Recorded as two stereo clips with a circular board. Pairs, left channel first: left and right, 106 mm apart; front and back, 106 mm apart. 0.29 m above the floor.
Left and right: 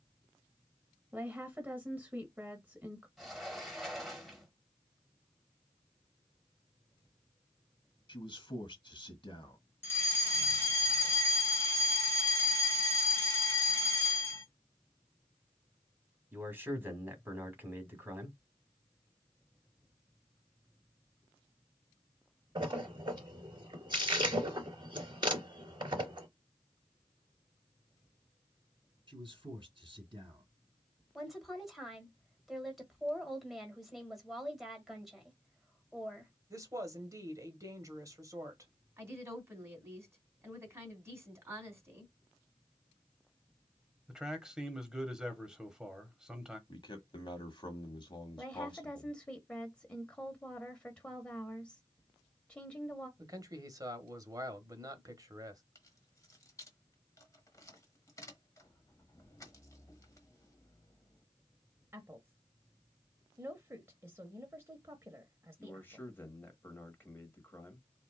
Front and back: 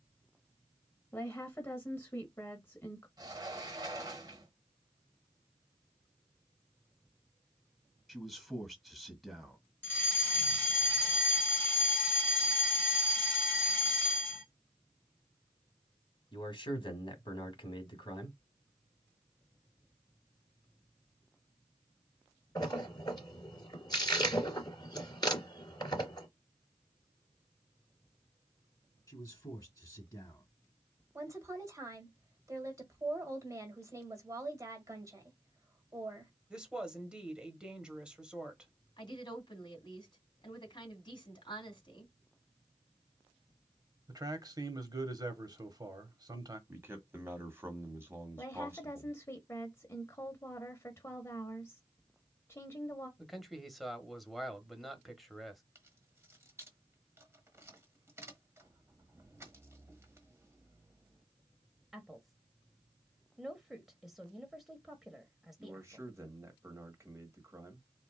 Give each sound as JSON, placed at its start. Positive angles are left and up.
{"t": 1.1, "sound": "a woman speaking", "azimuth_deg": -40, "distance_m": 0.9}
{"t": 3.2, "sound": "a sliding door", "azimuth_deg": 180, "distance_m": 1.7}
{"t": 8.1, "sound": "a man speaking", "azimuth_deg": 90, "distance_m": 1.7}
{"t": 9.8, "sound": "a fire alarm", "azimuth_deg": 55, "distance_m": 2.0}
{"t": 16.3, "sound": "a man speaking", "azimuth_deg": -25, "distance_m": 1.7}
{"t": 22.6, "sound": "a splash", "azimuth_deg": -50, "distance_m": 2.5}
{"t": 29.1, "sound": "a man speaking", "azimuth_deg": -55, "distance_m": 3.0}
{"t": 31.1, "sound": "a woman speaking", "azimuth_deg": -175, "distance_m": 1.7}
{"t": 36.5, "sound": "a woman speaking", "azimuth_deg": -105, "distance_m": 1.3}
{"t": 39.0, "sound": "a woman speaking", "azimuth_deg": -30, "distance_m": 2.5}
{"t": 44.1, "sound": "a man speaking", "azimuth_deg": -170, "distance_m": 1.1}
{"t": 46.7, "sound": "a man speaking", "azimuth_deg": 120, "distance_m": 1.5}
{"t": 48.4, "sound": "a woman speaking", "azimuth_deg": 25, "distance_m": 0.9}
{"t": 53.2, "sound": "a man speaking", "azimuth_deg": -90, "distance_m": 1.1}
{"t": 55.8, "sound": "keys jangling", "azimuth_deg": 130, "distance_m": 1.1}
{"t": 61.9, "sound": "a woman speaking", "azimuth_deg": -95, "distance_m": 0.9}
{"t": 65.6, "sound": "a man speaking", "azimuth_deg": 145, "distance_m": 1.3}